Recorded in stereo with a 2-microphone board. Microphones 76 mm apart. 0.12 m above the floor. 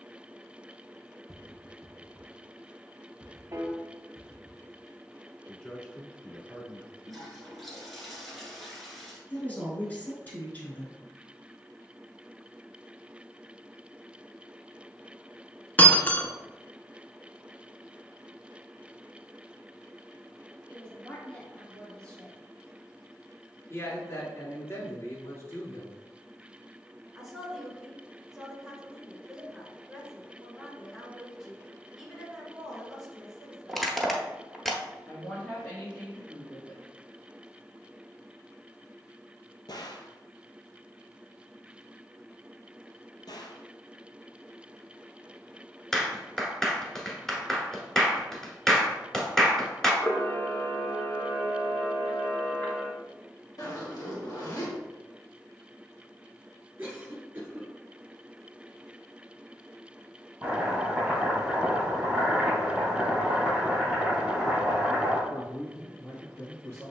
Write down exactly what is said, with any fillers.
That is all we've said to each other. There was a martinet on board this ship. He added that an interrogate was due him. I saw the Yuki, saw the Catalini, Philippi, Brazil, Morani, and Alberici. Even at that ball, I lost you as citizens. I won't have anything to do with it.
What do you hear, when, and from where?
1.3 s tapping: 15° right (ahead or behind), 1.5 m
3.5 s a piano: 45° right (ahead or behind), 0.8 m
5.5 s a man speaking: 10° left (ahead or behind), 1.1 m
7.1 s a toilet flushing: centre (ahead or behind), 1.3 m
9.3 s a woman speaking: 25° left (ahead or behind), 1.6 m
15.8 s breaking glass: 25° left (ahead or behind), 0.8 m
20.7 s a woman speaking: 15° left (ahead or behind), 2.0 m
23.7 s a man speaking: 35° left (ahead or behind), 1.6 m
27.1 s a woman speaking: 5° right (ahead or behind), 1.5 m
33.7 s crushing: centre (ahead or behind), 0.7 m
35.1 s a woman speaking: 20° left (ahead or behind), 1.6 m
39.7 s a gunshot: 65° left (ahead or behind), 0.6 m
45.9 s a clap: 5° left (ahead or behind), 1.0 m
50.0 s a camera shutter: 20° left (ahead or behind), 1.0 m
53.6 s a zipper: 50° left (ahead or behind), 2 m
56.8 s a cough: 25° right (ahead or behind), 1.8 m
60.4 s chopping: 15° right (ahead or behind), 1.9 m
65.3 s a man speaking: 35° left (ahead or behind), 1.4 m